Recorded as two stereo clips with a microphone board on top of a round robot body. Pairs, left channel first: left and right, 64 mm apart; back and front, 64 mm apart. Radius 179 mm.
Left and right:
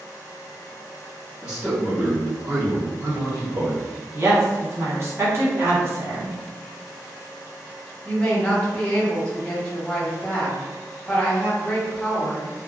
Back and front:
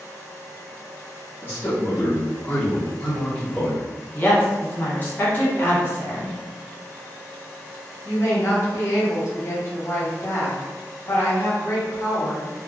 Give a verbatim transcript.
A stepmother, I don't. I'm occupied. Yes, it's my respected adversary. You may not be able to get your wife back, but I have great power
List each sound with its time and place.
1.4 s a man speaking: 175° right, 1.1 m; by 3.8 s 90° right, 1.7 m
4.1 s a woman speaking: 125° right, 1.4 m
8.1 s a woman speaking: 160° left, 1.3 m